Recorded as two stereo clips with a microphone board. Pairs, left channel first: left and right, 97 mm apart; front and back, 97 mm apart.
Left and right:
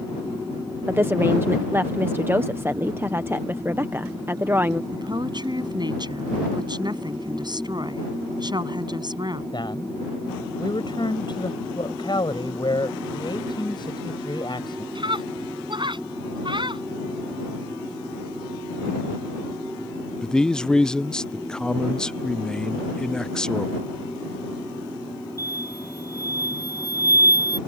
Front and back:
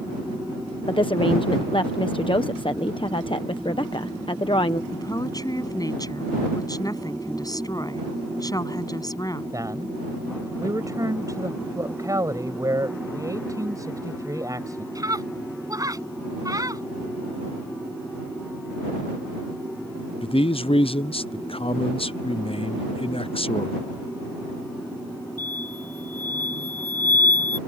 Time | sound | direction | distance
0.9 | a woman speaking | 25° right | ?
4.9 | a woman speaking | 50° right | ?
9.5 | a man speaking | 130° left | ?
14.9 | a scream | 125° right | ?
20.2 | a man speaking | 5° left | ?
25.4 | an explosion | 55° right | ?